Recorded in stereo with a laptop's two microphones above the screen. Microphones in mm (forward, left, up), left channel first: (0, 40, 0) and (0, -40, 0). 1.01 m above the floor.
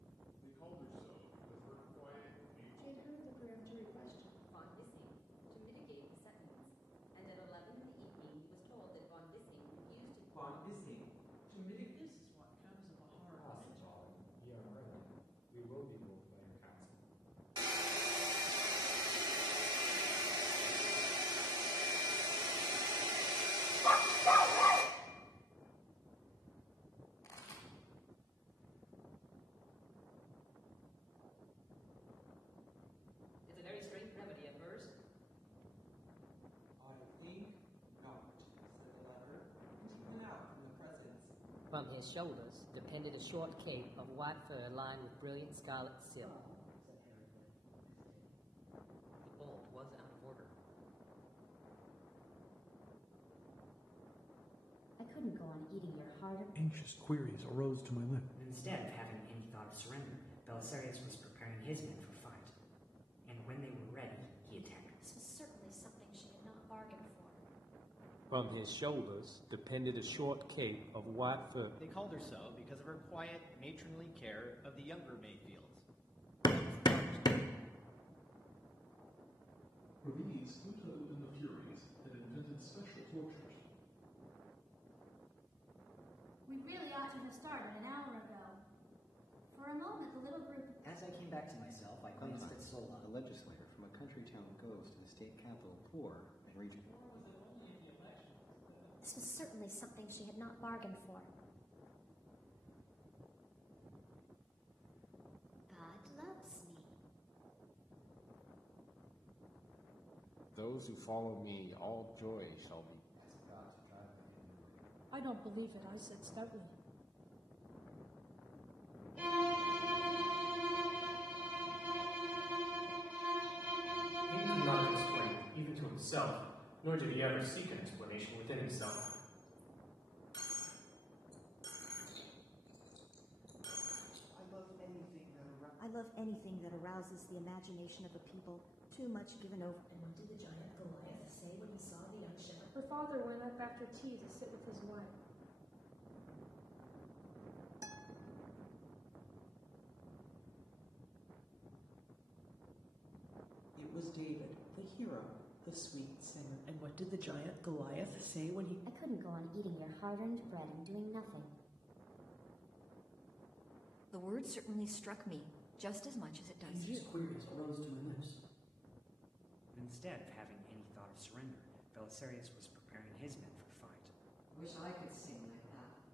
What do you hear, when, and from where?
0.4 s a man speaking: 50° left (ahead or behind), 1.8 m; by 2.7 s 5° left (ahead or behind), 4.5 m
2.8 s a woman speaking: 45° left (ahead or behind), 1.3 m
4.5 s a woman speaking: 75° left (ahead or behind), 2.5 m
10.3 s a woman speaking: 35° left (ahead or behind), 6 m
11.9 s a woman speaking: centre (ahead or behind), 6 m
13.3 s a man speaking: 55° left (ahead or behind), 3.5 m
17.6 s a hair dryer: 75° right (ahead or behind), 1.2 m
23.8 s a dog barking: 25° left (ahead or behind), 0.6 m
27.2 s a pop: 55° left (ahead or behind), 1.9 m
33.5 s a man speaking: 15° left (ahead or behind), 3 m
36.8 s a woman speaking: 85° right, 3 m
41.7 s a man speaking: 65° right (ahead or behind), 0.6 m
46.2 s a man speaking: 70° right (ahead or behind), 1.8 m
49.1 s a man speaking: 10° right (ahead or behind), 1.1 m
55.0 s a woman speaking: 70° left (ahead or behind), 0.9 m
56.5 s a man speaking: 25° left (ahead or behind), 0.5 m
58.4 s a man speaking: 20° left (ahead or behind), 2.5 m
65.0 s a woman speaking: 5° left (ahead or behind), 2.5 m
68.3 s a man speaking: 65° right (ahead or behind), 0.5 m
71.8 s a man speaking: 10° left (ahead or behind), 1.1 m
76.4 s hammering: 65° left (ahead or behind), 0.8 m
80.0 s a man speaking: 25° left (ahead or behind), 6.5 m
86.5 s a woman speaking: 45° right (ahead or behind), 1.6 m
90.8 s a man speaking: 35° left (ahead or behind), 2.5 m
92.2 s a man speaking: 60° left (ahead or behind), 1.0 m
96.8 s a man speaking: 65° left (ahead or behind), 3.5 m
99.0 s a woman speaking: 35° left (ahead or behind), 0.9 m
105.7 s a woman speaking: 10° right (ahead or behind), 1.0 m
110.6 s a man speaking: 50° left (ahead or behind), 0.8 m
113.2 s a man speaking: 65° right (ahead or behind), 5 m
115.1 s a woman speaking: 65° right (ahead or behind), 0.7 m
119.2 s a violin: 20° right (ahead or behind), 3.5 m
124.3 s a man speaking: 75° left (ahead or behind), 3 m
128.8 s a dropped coin: 65° left (ahead or behind), 1.7 m
134.3 s a woman speaking: 5° right (ahead or behind), 2 m
135.8 s a woman speaking: 35° left (ahead or behind), 0.5 m
139.9 s a woman speaking: 50° left (ahead or behind), 3.5 m
142.8 s a woman speaking: 60° right (ahead or behind), 1.6 m
147.8 s a guitar: 45° right (ahead or behind), 0.6 m
153.8 s a woman speaking: 75° left (ahead or behind), 1.4 m
156.7 s a woman speaking: 20° right (ahead or behind), 0.8 m
158.9 s a woman speaking: 60° right (ahead or behind), 0.9 m
164.1 s a woman speaking: 10° left (ahead or behind), 0.9 m
166.7 s a man speaking: 70° left (ahead or behind), 2 m
169.7 s a man speaking: 5° left (ahead or behind), 0.8 m
174.5 s a woman speaking: 20° left (ahead or behind), 6.5 m